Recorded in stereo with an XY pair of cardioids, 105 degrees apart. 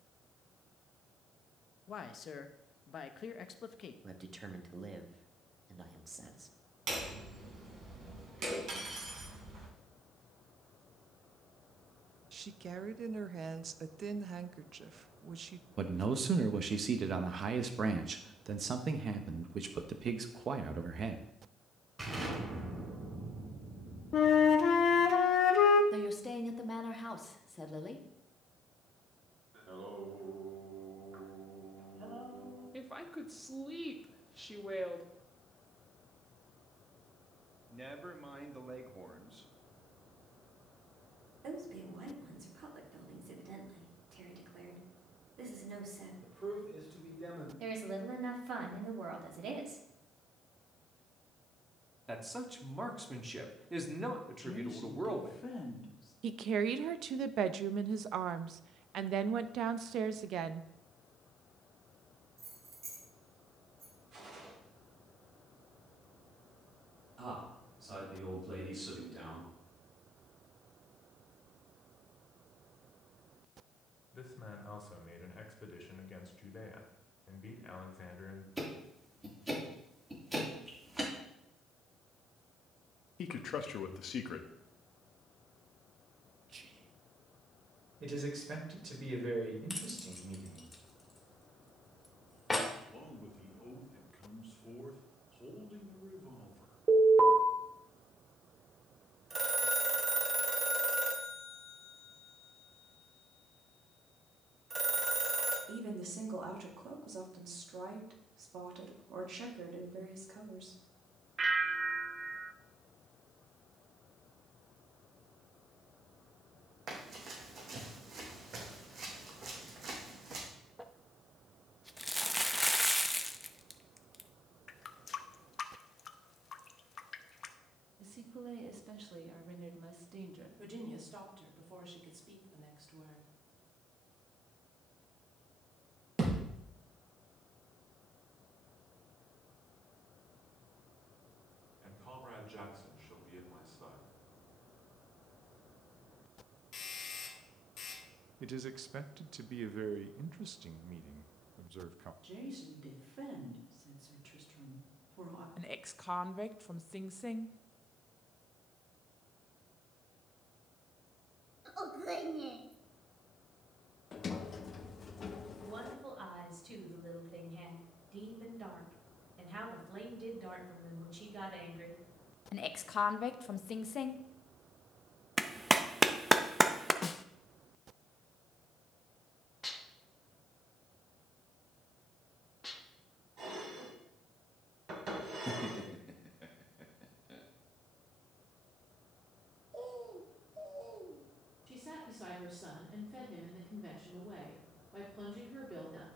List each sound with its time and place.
1.9 s a man speaking: 55° left, 0.8 m
4.0 s a man speaking: 30° right, 1.3 m
6.9 s hammering: 60° right, 2.5 m
8.7 s cutlery clinking: 60° right, 2 m
12.3 s a woman speaking: 50° right, 0.5 m
15.8 s a man speaking: 50° right, 0.7 m
22.0 s an explosion: 20° right, 4 m
24.1 s a flute: 55° left, 1.0 m
25.9 s a woman speaking: 20° left, 1.4 m
29.5 s singing: 60° right, 2.5 m
32.7 s a woman speaking: 5° right, 1.4 m
37.7 s a man speaking: 15° right, 1.4 m
41.4 s a woman speaking: 65° right, 3.5 m
46.2 s a man speaking: 35° right, 3 m
47.6 s a woman speaking: 70° right, 2.5 m
52.1 s a man speaking: 15° right, 1.7 m
54.4 s a woman speaking: 35° left, 1.6 m
56.2 s a woman speaking: 70° right, 0.5 m
62.4 s keys jangling: 50° right, 4 m
64.1 s a gunshot: 60° right, 3.5 m
67.2 s a man speaking: 30° right, 4.5 m
74.1 s a man speaking: 30° left, 2 m
78.6 s ticking: 15° right, 3 m
83.2 s a man speaking: 65° left, 1.0 m
86.5 s whispering: 45° right, 1.0 m
88.0 s a man speaking: 55° right, 4 m
89.7 s keys jangling: 15° left, 2 m
92.8 s a man speaking: straight ahead, 2.5 m
96.9 s an alarm: 30° right, 1.9 m
99.3 s a phone ringing: 30° right, 1.5 m
105.7 s a woman speaking: 70° right, 2 m
111.4 s a bell: 35° right, 0.5 m
116.9 s running footsteps: 60° right, 3.5 m
120.8 s crumpling: straight ahead, 0.6 m
124.7 s a running tap: 45° left, 0.6 m
128.0 s a woman speaking: 55° right, 1.5 m
130.6 s a woman speaking: 45° right, 3 m
136.2 s a thud: 40° right, 4 m
141.8 s a man speaking: 35° right, 3.5 m
146.7 s a doorbell: 60° left, 2 m
148.4 s a man speaking: 65° right, 0.5 m
152.2 s a woman speaking: 60° right, 2.5 m
155.6 s a woman speaking: 5° left, 0.6 m
161.7 s a woman speaking: 20° right, 1.6 m
164.1 s a sliding door: 40° left, 0.8 m
165.6 s a woman speaking: 40° right, 4.5 m
172.5 s a woman speaking: 55° left, 0.8 m
175.4 s a clap: 15° right, 0.5 m
177.0 s a snare drum: 30° left, 0.5 m
179.6 s dishes clattering: 10° left, 1.0 m
183.4 s dishes clattering: 60° right, 5 m
185.5 s laughter: 5° left, 1.3 m
189.7 s a bird: 25° right, 2.5 m
191.7 s a woman speaking: 15° right, 3 m